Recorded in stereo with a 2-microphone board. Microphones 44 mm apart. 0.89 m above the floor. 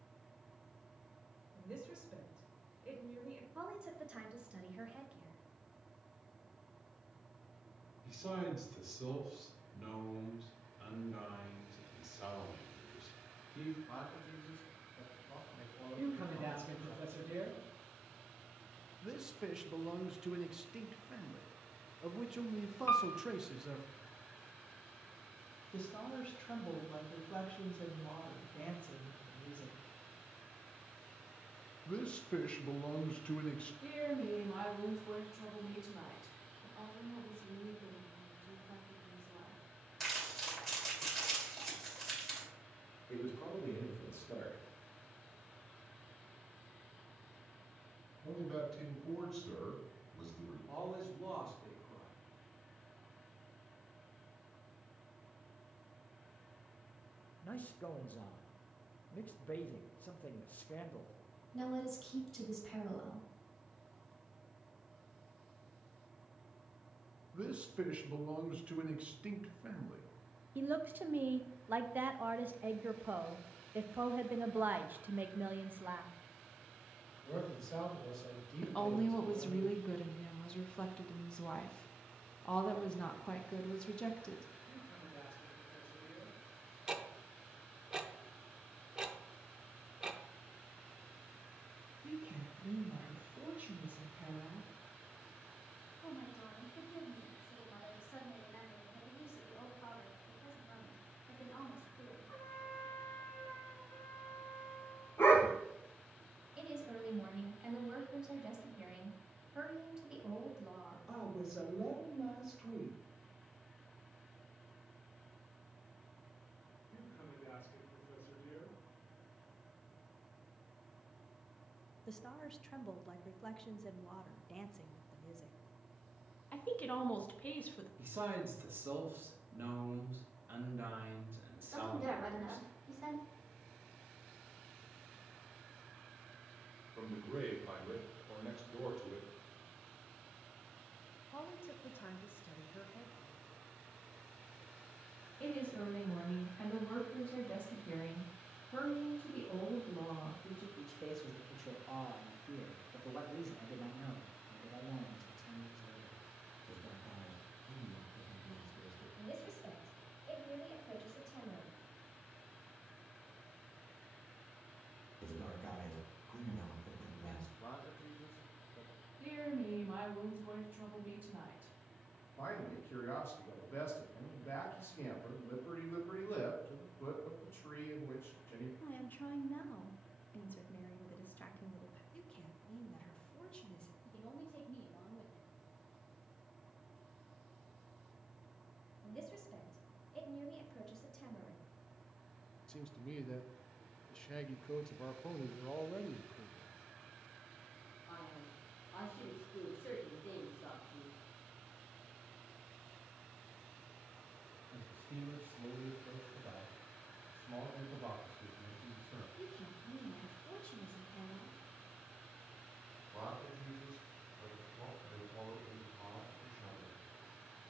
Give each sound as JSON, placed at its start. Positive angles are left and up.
{"t": 1.6, "sound": "a woman speaking", "side_deg": -15, "distance_m": 1.5}
{"t": 3.5, "sound": "a woman speaking", "side_deg": -25, "distance_m": 0.9}
{"t": 8.0, "sound": "a man speaking", "side_deg": -10, "distance_m": 2.0}
{"t": 13.9, "sound": "a man speaking", "side_deg": 30, "distance_m": 1.4}
{"t": 16.0, "sound": "a man speaking", "side_deg": -65, "distance_m": 1.1}
{"t": 19.0, "sound": "a man speaking", "side_deg": -15, "distance_m": 0.7}
{"t": 22.9, "sound": "a piano", "side_deg": 80, "distance_m": 0.6}
{"t": 25.7, "sound": "a woman speaking", "side_deg": 30, "distance_m": 1.4}
{"t": 31.9, "sound": "a man speaking", "side_deg": 25, "distance_m": 0.6}
{"t": 33.8, "sound": "a woman speaking", "side_deg": -15, "distance_m": 1.5}
{"t": 36.6, "sound": "a woman speaking", "side_deg": -70, "distance_m": 1.6}
{"t": 40.0, "sound": "crumpling", "side_deg": 5, "distance_m": 2.5}
{"t": 43.1, "sound": "a man speaking", "side_deg": 75, "distance_m": 1.9}
{"t": 48.2, "sound": "a man speaking", "side_deg": 0, "distance_m": 3.5}
{"t": 50.7, "sound": "a man speaking", "side_deg": 5, "distance_m": 3.0}
{"t": 57.4, "sound": "a man speaking", "side_deg": 35, "distance_m": 0.5}
{"t": 61.5, "sound": "a woman speaking", "side_deg": 0, "distance_m": 3.5}
{"t": 67.3, "sound": "a man speaking", "side_deg": -30, "distance_m": 0.9}
{"t": 70.5, "sound": "a woman speaking", "side_deg": -50, "distance_m": 0.5}
{"t": 77.2, "sound": "a man speaking", "side_deg": 10, "distance_m": 3.0}
{"t": 78.6, "sound": "a woman speaking", "side_deg": 20, "distance_m": 0.7}
{"t": 84.7, "sound": "a man speaking", "side_deg": 25, "distance_m": 2.0}
{"t": 86.9, "sound": "ticking", "side_deg": -15, "distance_m": 0.6}
{"t": 92.0, "sound": "a woman speaking", "side_deg": -30, "distance_m": 0.9}
{"t": 96.0, "sound": "a woman speaking", "side_deg": 70, "distance_m": 1.7}
{"t": 102.3, "sound": "a trumpet", "side_deg": 80, "distance_m": 2.5}
{"t": 105.2, "sound": "a dog barking", "side_deg": 65, "distance_m": 1.8}
{"t": 106.6, "sound": "a woman speaking", "side_deg": -15, "distance_m": 1.7}
{"t": 111.1, "sound": "a woman speaking", "side_deg": 10, "distance_m": 1.9}
{"t": 116.9, "sound": "a man speaking", "side_deg": 60, "distance_m": 2.0}
{"t": 122.1, "sound": "a woman speaking", "side_deg": 10, "distance_m": 0.5}
{"t": 126.5, "sound": "a woman speaking", "side_deg": 35, "distance_m": 0.8}
{"t": 128.0, "sound": "a man speaking", "side_deg": -60, "distance_m": 1.3}
{"t": 131.6, "sound": "a woman speaking", "side_deg": -15, "distance_m": 2.5}
{"t": 136.9, "sound": "a man speaking", "side_deg": -10, "distance_m": 2.5}
{"t": 141.3, "sound": "a woman speaking", "side_deg": 55, "distance_m": 0.5}
{"t": 145.4, "sound": "a woman speaking", "side_deg": 35, "distance_m": 1.2}
{"t": 150.8, "sound": "a man speaking", "side_deg": 10, "distance_m": 1.4}
{"t": 156.7, "sound": "a man speaking", "side_deg": 10, "distance_m": 1.6}
{"t": 159.2, "sound": "a woman speaking", "side_deg": 0, "distance_m": 3.5}
{"t": 165.2, "sound": "a man speaking", "side_deg": 20, "distance_m": 2.0}
{"t": 167.6, "sound": "a man speaking", "side_deg": 65, "distance_m": 0.6}
{"t": 169.2, "sound": "a woman speaking", "side_deg": -40, "distance_m": 1.5}
{"t": 172.4, "sound": "a man speaking", "side_deg": 70, "distance_m": 2.0}
{"t": 178.8, "sound": "a woman speaking", "side_deg": 45, "distance_m": 0.8}
{"t": 182.1, "sound": "a woman speaking", "side_deg": 25, "distance_m": 0.9}
{"t": 184.1, "sound": "a woman speaking", "side_deg": 35, "distance_m": 0.7}
{"t": 189.0, "sound": "a woman speaking", "side_deg": 10, "distance_m": 1.3}
{"t": 192.7, "sound": "a man speaking", "side_deg": 20, "distance_m": 0.6}
{"t": 198.1, "sound": "a man speaking", "side_deg": 65, "distance_m": 2.0}
{"t": 204.7, "sound": "a man speaking", "side_deg": -50, "distance_m": 1.6}
{"t": 209.4, "sound": "a woman speaking", "side_deg": 25, "distance_m": 0.9}
{"t": 213.1, "sound": "a man speaking", "side_deg": -25, "distance_m": 2.5}